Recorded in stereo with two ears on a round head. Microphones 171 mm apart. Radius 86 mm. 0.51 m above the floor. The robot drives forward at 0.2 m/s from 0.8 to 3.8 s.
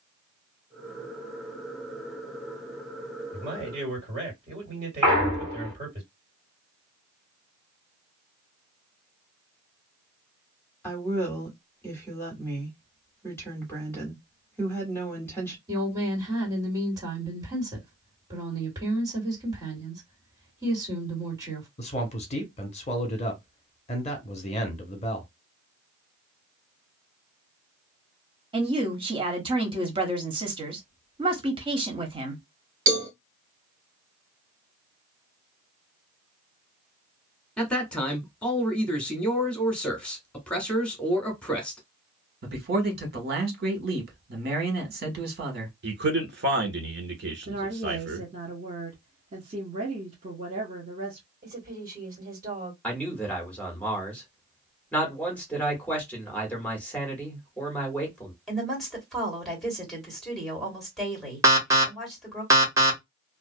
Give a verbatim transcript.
If my idea were correct, it would mean that they were put there on purpose. I will, if you let me, returned Brandon, who had no intention. The old man had in the meantime been pensive, but on the appearance of his companions he assumed a more cheerful. The swamp was deep and swallowed it up, and that was the end of the bell. And you, she added, turning to his brothers and sisters, must be patient with him. At that time, all were either seigneurs or serfs, oppressors or oppressed. But before they took the last great leap, the marionette said to his father, he couldn't find any indications Thénardier of cipher. Said not a word, and seemed ready for whatever the rest. It's a pity she isn't his dog. I knew that I was on Mars. Not once did I question either my sanity or my wakefulness. In the months that followed, I visited the studio almost daily and watched the growth.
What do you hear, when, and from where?
3.3 s a man speaking: 30° right (ahead or behind), 2 m
5.0 s a clunk: 25° right (ahead or behind), 2 m
10.8 s a woman speaking: 15° left (ahead or behind), 1.7 m
15.7 s a woman speaking: 20° right (ahead or behind), 2 m
21.8 s a man speaking: 35° left (ahead or behind), 0.9 m
28.5 s a woman speaking: 25° right (ahead or behind), 0.9 m
32.9 s a cowbell: 70° right (ahead or behind), 1.2 m
37.6 s a man speaking: 5° left (ahead or behind), 0.9 m
42.4 s a man speaking: 55° right (ahead or behind), 1.3 m
45.8 s a man speaking: 60° right (ahead or behind), 1.2 m
47.5 s a woman speaking: 35° right (ahead or behind), 1.2 m
51.4 s a woman speaking: 45° right (ahead or behind), 1.7 m
52.8 s a man speaking: 10° left (ahead or behind), 1.2 m
58.5 s a woman speaking: centre (ahead or behind), 1.6 m
61.4 s an alarm: 20° right (ahead or behind), 1.2 m